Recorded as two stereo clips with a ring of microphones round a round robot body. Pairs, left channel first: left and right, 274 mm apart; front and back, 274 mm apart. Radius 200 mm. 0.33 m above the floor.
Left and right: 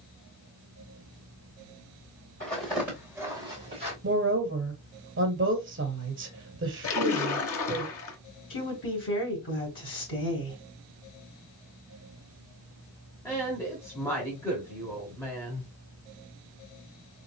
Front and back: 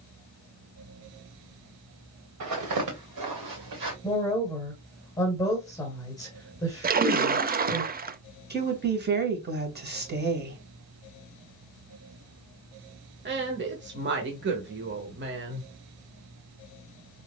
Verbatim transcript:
Moreover, on both sides, the fear that she would be very glad to stay. And it's mighty good of you, old man.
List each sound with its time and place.
2.4 s footsteps: 160° left, 2.5 m; by 3.9 s 155° right, 2.5 m
4.0 s a woman speaking: 75° right, 2 m
6.8 s a splash: 120° left, 0.6 m
8.5 s a woman speaking: 130° left, 2.0 m
13.2 s a woman speaking: 165° left, 1.0 m